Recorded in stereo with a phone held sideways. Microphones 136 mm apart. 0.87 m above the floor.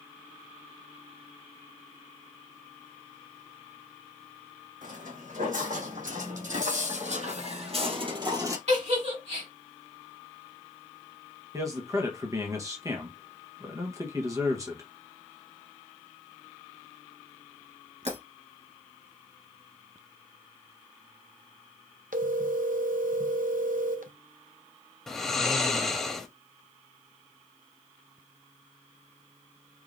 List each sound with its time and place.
4.8 s footsteps: 75° right (ahead or behind), 3 m; by 8.6 s 25° right (ahead or behind), 1.2 m
8.7 s a giggle: 55° right (ahead or behind), 2 m
11.5 s a man speaking: 25° right (ahead or behind), 1.0 m
18.1 s breaking glass: 55° right (ahead or behind), 2 m
22.1 s a phone ringing: 80° right, 0.6 m
25.1 s snoring: 5° left (ahead or behind), 0.9 m